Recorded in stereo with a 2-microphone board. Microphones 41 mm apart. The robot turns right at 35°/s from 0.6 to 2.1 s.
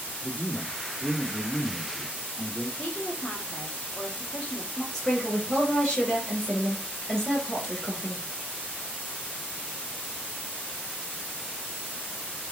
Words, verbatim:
Regina, bring it illuminated, and then heating a compress or a sufficient of hot. Sprinkle with pulverized sugar and cinnamon, and serve hot with coffee.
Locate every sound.
0.2 s a man speaking: 85° left, 2.5 m; by 2.7 s 135° left, 2.5 m
2.8 s a woman speaking: 50° left (ahead or behind), 1.8 m
4.9 s a woman speaking: 20° left (ahead or behind), 2.5 m